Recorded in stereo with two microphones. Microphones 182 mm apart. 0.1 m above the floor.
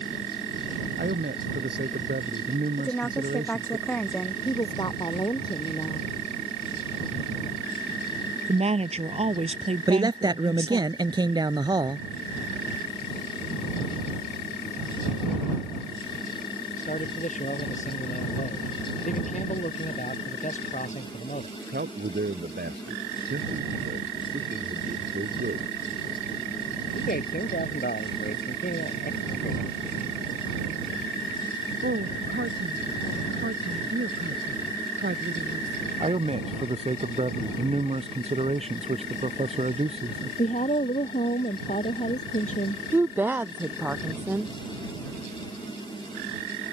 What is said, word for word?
I omit, for the sake of brevity, the numerous Did not just get back to Clarendon. He was got by Lambkin, you know. The manager always played. But he left that room again and came down the hall. Started for the show in a single man mode, leaving Campbell looking about for the best crossing for the moment. Help was there in the basket, simply because cooking had been so good. We paid ten thousand dollars for its continual exploitation. Oh, Carton, Carton, dear Carton, cried Lydia. I omit, for the sake of brevity, the numerous considerations which the professor adduces. We had our little home and father had his pension. Too bad, said Parkinson.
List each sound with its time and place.
1.0 s a man speaking: 65° right (ahead or behind); by 3.8 s 50° right (ahead or behind)
2.8 s a woman speaking: 5° left (ahead or behind)
4.5 s a woman speaking: 25° left (ahead or behind)
8.5 s a woman speaking: 35° right (ahead or behind)
9.9 s a man speaking: 25° right (ahead or behind)
16.8 s a man speaking: 40° left (ahead or behind)
21.7 s a man speaking: 60° right (ahead or behind)
26.9 s a man speaking: 55° left (ahead or behind)
31.8 s a woman speaking: 85° right
36.0 s a man speaking: 35° right (ahead or behind)
40.4 s a woman speaking: 45° left (ahead or behind)
42.9 s a woman speaking: 10° right (ahead or behind)